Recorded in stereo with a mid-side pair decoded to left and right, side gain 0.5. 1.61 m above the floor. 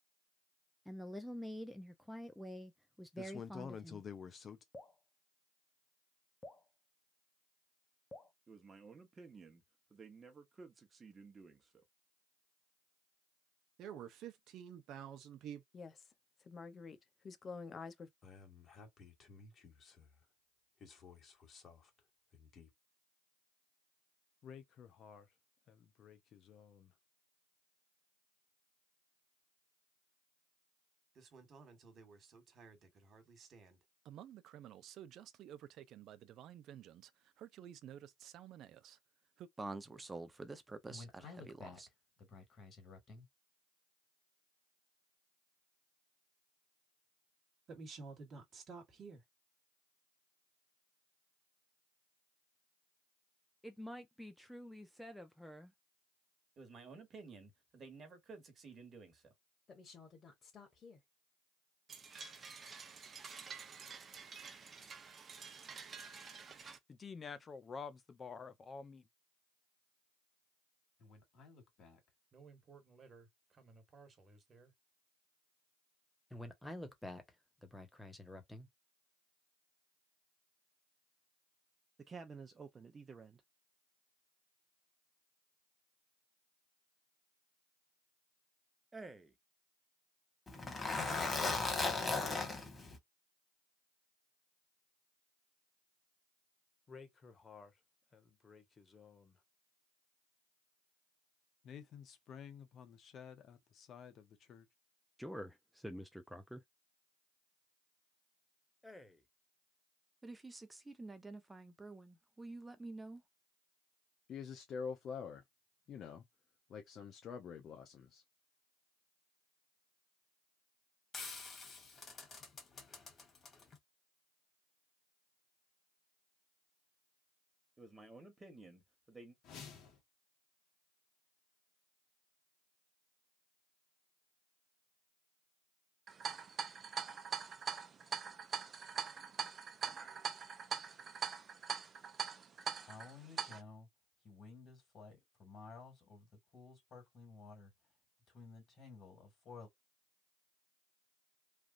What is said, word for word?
And the little maid, in her quiet way, was very This went fond on of until him. they were so... T It was my own opinion, but they never could succeed in doing so. There were fifteen thousand people. Yes, said Marguerite, whose glowing eyes were... I am happy to meet you, sir. His voice was soft and deep. Break her heart and break his own. This went on until they were so tired they could hardly stand. Among the criminals so justly overtaken by the divine vengeance, Hercules noticed Salmoneus, who... Bonds were sold for this purpose at a heavy loss. Back, the bride cries, interrupting. But Michal did not stop here. It might be truly said of her. It was my own opinion that they never could succeed in doing so. But Michal did not stop here. The D-natural robs the bar of all meat. And when I look back... No important letter come in a parcel, is there? And when I look back, the bride cries, interrupting. The cabin is open at either end. A. Break her heart and break his own. Nathan sprang upon the shed at the side of the church. Sure, said Mister Crocker. A. But if you succeed in identifying Berwin, will you let me know? She is a sterile flower, you know, like some strawberry blossoms. It was my own opinion that they... Following the channel, he winged his flight for miles over the cool, sparkling water between the tangle of foil...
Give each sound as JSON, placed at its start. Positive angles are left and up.
{"t": 0.8, "sound": "a woman speaking", "azimuth_deg": 0, "distance_m": 0.6}
{"t": 3.2, "sound": "a man speaking", "azimuth_deg": 45, "distance_m": 0.6}
{"t": 4.7, "sound": "dripping", "azimuth_deg": 20, "distance_m": 0.8}
{"t": 8.5, "sound": "a man speaking", "azimuth_deg": -30, "distance_m": 1.0}
{"t": 13.8, "sound": "a man speaking", "azimuth_deg": -70, "distance_m": 0.7}
{"t": 15.7, "sound": "a woman speaking", "azimuth_deg": 40, "distance_m": 0.8}
{"t": 18.2, "sound": "a man speaking", "azimuth_deg": 50, "distance_m": 1.9}
{"t": 24.4, "sound": "a man speaking", "azimuth_deg": 60, "distance_m": 0.7}
{"t": 31.1, "sound": "a man speaking", "azimuth_deg": -50, "distance_m": 1.6}
{"t": 34.0, "sound": "a man speaking", "azimuth_deg": -65, "distance_m": 0.5}
{"t": 39.6, "sound": "a man speaking", "azimuth_deg": -20, "distance_m": 0.8}
{"t": 40.9, "sound": "a man speaking", "azimuth_deg": 50, "distance_m": 2.0}
{"t": 47.7, "sound": "a woman speaking", "azimuth_deg": -55, "distance_m": 1.5}
{"t": 53.6, "sound": "a woman speaking", "azimuth_deg": 0, "distance_m": 0.6}
{"t": 56.6, "sound": "a man speaking", "azimuth_deg": -45, "distance_m": 1.7}
{"t": 59.7, "sound": "a woman speaking", "azimuth_deg": 35, "distance_m": 1.6}
{"t": 61.9, "sound": "a chime", "azimuth_deg": -40, "distance_m": 0.8}
{"t": 66.9, "sound": "a woman speaking", "azimuth_deg": 35, "distance_m": 0.7}
{"t": 71.0, "sound": "a man speaking", "azimuth_deg": 60, "distance_m": 2.0}
{"t": 72.3, "sound": "a man speaking", "azimuth_deg": -40, "distance_m": 1.6}
{"t": 76.3, "sound": "a man speaking", "azimuth_deg": 5, "distance_m": 1.3}
{"t": 82.0, "sound": "a man speaking", "azimuth_deg": -35, "distance_m": 0.7}
{"t": 88.9, "sound": "a man speaking", "azimuth_deg": -20, "distance_m": 0.8}
{"t": 90.5, "sound": "a zipper", "azimuth_deg": 25, "distance_m": 1.6}
{"t": 96.9, "sound": "a man speaking", "azimuth_deg": 35, "distance_m": 1.4}
{"t": 101.6, "sound": "a man speaking", "azimuth_deg": 55, "distance_m": 1.0}
{"t": 105.2, "sound": "a man speaking", "azimuth_deg": 0, "distance_m": 0.5}
{"t": 108.8, "sound": "a man speaking", "azimuth_deg": 10, "distance_m": 1.3}
{"t": 110.2, "sound": "a woman speaking", "azimuth_deg": -15, "distance_m": 1.0}
{"t": 114.3, "sound": "a man speaking", "azimuth_deg": 55, "distance_m": 0.8}
{"t": 121.1, "sound": "frying", "azimuth_deg": 40, "distance_m": 1.7}
{"t": 127.8, "sound": "a man speaking", "azimuth_deg": -20, "distance_m": 1.3}
{"t": 129.4, "sound": "a whoosh", "azimuth_deg": 65, "distance_m": 1.5}
{"t": 136.1, "sound": "a rattle", "azimuth_deg": -40, "distance_m": 0.7}
{"t": 142.9, "sound": "a man speaking", "azimuth_deg": 50, "distance_m": 2.0}